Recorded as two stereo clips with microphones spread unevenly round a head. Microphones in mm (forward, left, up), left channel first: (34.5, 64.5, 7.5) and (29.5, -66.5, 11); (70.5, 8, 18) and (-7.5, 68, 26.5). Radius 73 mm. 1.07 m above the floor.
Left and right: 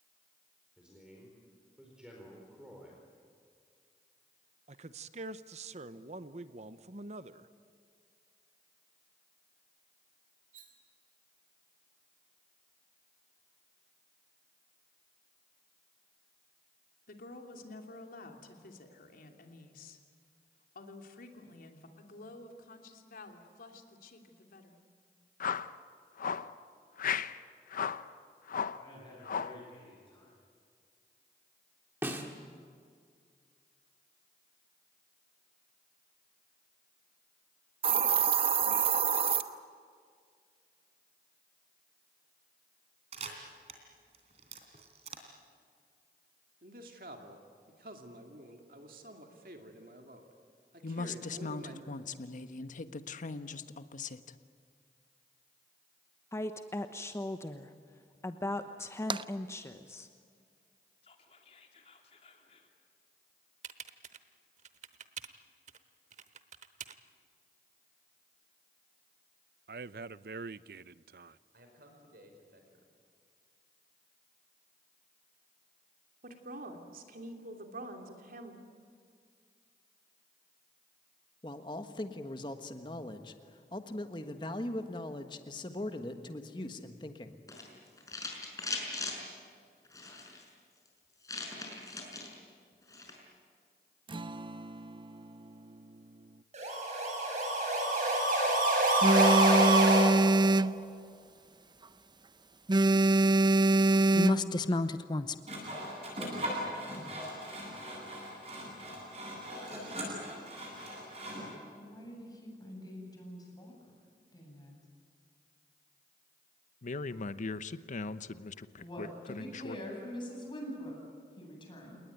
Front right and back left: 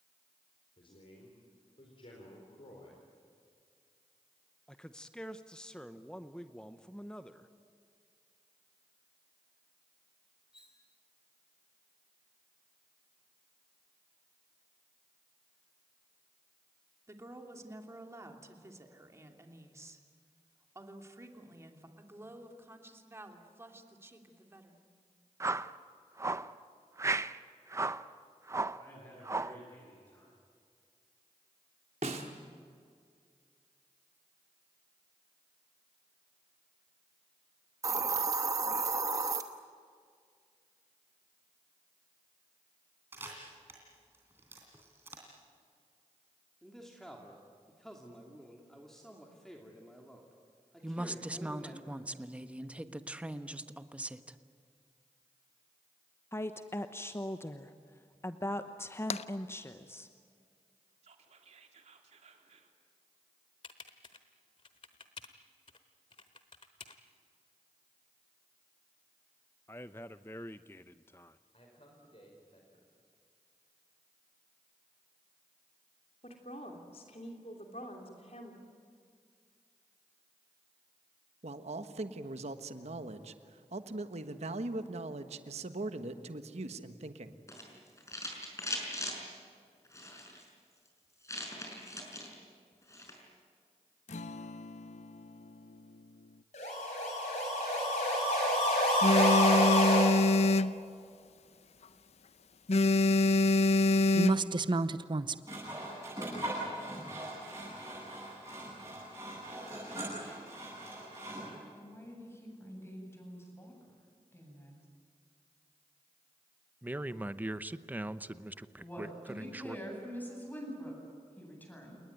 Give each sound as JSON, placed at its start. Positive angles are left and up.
{"t": 0.8, "sound": "a man speaking", "azimuth_deg": -10, "distance_m": 4.5}
{"t": 4.7, "sound": "a man speaking", "azimuth_deg": -115, "distance_m": 0.9}
{"t": 10.5, "sound": "cutlery clinking", "azimuth_deg": -135, "distance_m": 2.5}
{"t": 17.1, "sound": "a woman speaking", "azimuth_deg": 80, "distance_m": 3.0}
{"t": 22.0, "sound": "a woman speaking", "azimuth_deg": 75, "distance_m": 3.0}
{"t": 25.4, "sound": "a whoosh", "azimuth_deg": 80, "distance_m": 0.8}
{"t": 28.8, "sound": "a man speaking", "azimuth_deg": 15, "distance_m": 9.0}
{"t": 32.0, "sound": "a snare drum", "azimuth_deg": -170, "distance_m": 1.6}
{"t": 37.8, "sound": "a hiss", "azimuth_deg": -150, "distance_m": 0.9}
{"t": 43.1, "sound": "a camera shutter", "azimuth_deg": -145, "distance_m": 3.0}
{"t": 46.6, "sound": "a man speaking", "azimuth_deg": -125, "distance_m": 2.5}
{"t": 50.8, "sound": "a woman speaking", "azimuth_deg": 65, "distance_m": 1.3}
{"t": 56.3, "sound": "a woman speaking", "azimuth_deg": 20, "distance_m": 1.0}
{"t": 59.1, "sound": "tapping", "azimuth_deg": -35, "distance_m": 0.7}
{"t": 61.0, "sound": "whispering", "azimuth_deg": 140, "distance_m": 3.5}
{"t": 63.6, "sound": "typing on a keyboard", "azimuth_deg": -90, "distance_m": 1.0}
{"t": 69.7, "sound": "a man speaking", "azimuth_deg": -110, "distance_m": 0.5}
{"t": 71.5, "sound": "a man speaking", "azimuth_deg": -90, "distance_m": 5.5}
{"t": 76.2, "sound": "a woman speaking", "azimuth_deg": -80, "distance_m": 3.0}
{"t": 81.4, "sound": "a man speaking", "azimuth_deg": 150, "distance_m": 1.4}
{"t": 87.5, "sound": "a rattle", "azimuth_deg": 25, "distance_m": 6.0}
{"t": 94.1, "sound": "a guitar", "azimuth_deg": -40, "distance_m": 0.7}
{"t": 96.5, "sound": "a siren", "azimuth_deg": -55, "distance_m": 9.5}
{"t": 99.0, "sound": "a phone buzzing", "azimuth_deg": -35, "distance_m": 0.6}
{"t": 104.2, "sound": "a woman speaking", "azimuth_deg": 130, "distance_m": 0.9}
{"t": 105.5, "sound": "sawing", "azimuth_deg": -145, "distance_m": 10.0}
{"t": 111.8, "sound": "a woman speaking", "azimuth_deg": 25, "distance_m": 8.5}
{"t": 116.8, "sound": "a man speaking", "azimuth_deg": 70, "distance_m": 1.0}
{"t": 118.8, "sound": "a woman speaking", "azimuth_deg": 35, "distance_m": 9.0}